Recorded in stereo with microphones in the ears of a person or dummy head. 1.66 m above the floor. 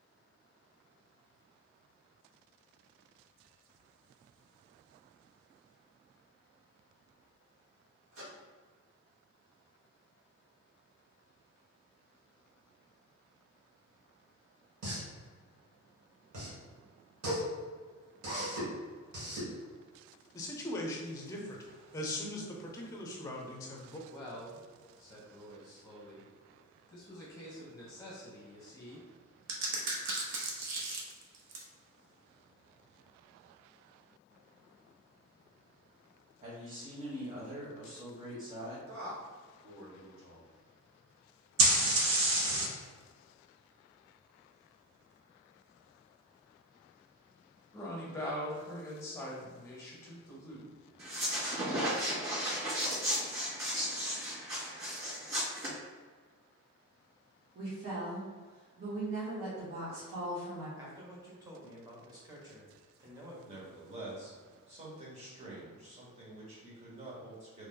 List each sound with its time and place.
8.1 s a microwave: 75° right (ahead or behind), 1.5 m
14.8 s a pop: 85° right, 1.5 m
20.3 s a man speaking: 20° left (ahead or behind), 0.6 m
24.1 s a man speaking: 20° left (ahead or behind), 1.0 m
29.5 s a crack: 65° right (ahead or behind), 0.7 m
36.4 s a man speaking: 45° right (ahead or behind), 1.2 m
38.9 s a man speaking: 65° right (ahead or behind), 1.4 m
41.6 s frying: 80° right, 0.5 m
47.7 s a woman speaking: 15° left (ahead or behind), 0.9 m
51.0 s a squeak: 65° right (ahead or behind), 1.9 m
57.5 s a woman speaking: 45° right (ahead or behind), 1.1 m
60.8 s a man speaking: 15° right (ahead or behind), 0.9 m
63.5 s a man speaking: 30° right (ahead or behind), 0.9 m